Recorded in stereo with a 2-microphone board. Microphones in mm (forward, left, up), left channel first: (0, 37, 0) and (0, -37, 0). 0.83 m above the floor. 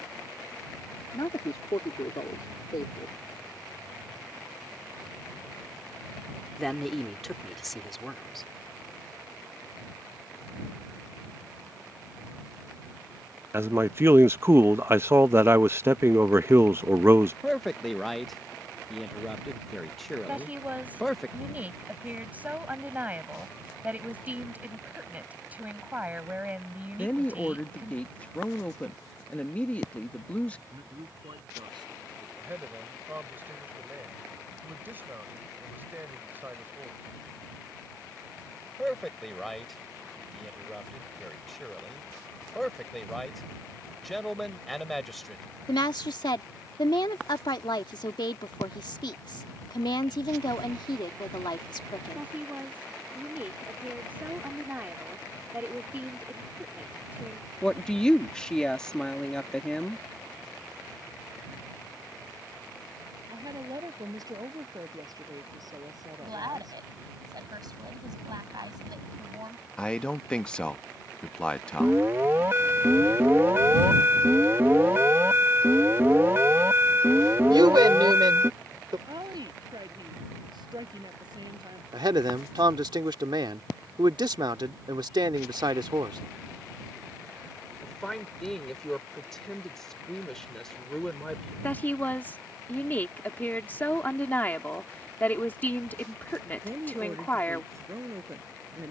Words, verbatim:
Now that he's forty years old, Dave did. Then Naomi took me to see his worms. As my feelings cooled, I saw that I was stepping over hills or rows. Perfectly right, he interrupted very cheerily. That he was Perfect. unique appeared so undeniable that it was deemed impertinent to inquire wherein the uniquity... Then he ordered the gate thrown open, and immediately the blues grew quite dusk. Ahead of them, Bob distinguished a man who had dismounted and was standing beside the fort. Perfectly right, he interrupted very cheerily. Perfectly right. Gentleman and a magistrate. The master said, the man of upright life is obeyed before he speaks. Commands even go unheeded where the life is crooked. That he was unique appeared so undeniable that it was deemed impertinent to... What do you? She asked, smiling up at him. I had a letter from Mister Overford yesterday, Priscilla said at Glad last. of it, said Percival, his black eyes lit with warmth. I don't think so, replied Tom. You win, Newman! Ollie! Cried he, striking at the same time. Ahead of them, Tom distinguished a man who had dismounted and was standing beside his horse. A fine thing if your pretended squeamishness ruined my... That he was unique appeared so undeniable that it was deemed impertinent to inquire... Thrown open.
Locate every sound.
1.1 s a man speaking: 60° left (ahead or behind); by 3.1 s 75° left (ahead or behind)
6.6 s a man speaking: centre (ahead or behind)
13.5 s a man speaking: 35° right (ahead or behind)
17.4 s a man speaking: centre (ahead or behind)
20.3 s a woman speaking: 20° right (ahead or behind)
27.0 s a woman speaking: 20° left (ahead or behind)
30.7 s a man speaking: 85° right
32.4 s a man speaking: 25° right (ahead or behind)
38.8 s a man speaking: centre (ahead or behind)
45.7 s a woman speaking: 70° left (ahead or behind)
52.1 s a woman speaking: 25° right (ahead or behind)
57.6 s a woman speaking: 10° left (ahead or behind)
63.3 s a woman speaking: 55° right (ahead or behind)
66.2 s a woman speaking: 60° right (ahead or behind)
69.8 s a man speaking: 10° left (ahead or behind)
71.8 s an alarm: 30° right (ahead or behind)
77.5 s a woman speaking: 75° right (ahead or behind)
79.1 s a woman speaking: 70° right (ahead or behind)
81.9 s a man speaking: 75° right (ahead or behind)
87.8 s a woman speaking: 5° left (ahead or behind)
91.6 s a woman speaking: 25° left (ahead or behind)
96.6 s a woman speaking: 40° right (ahead or behind)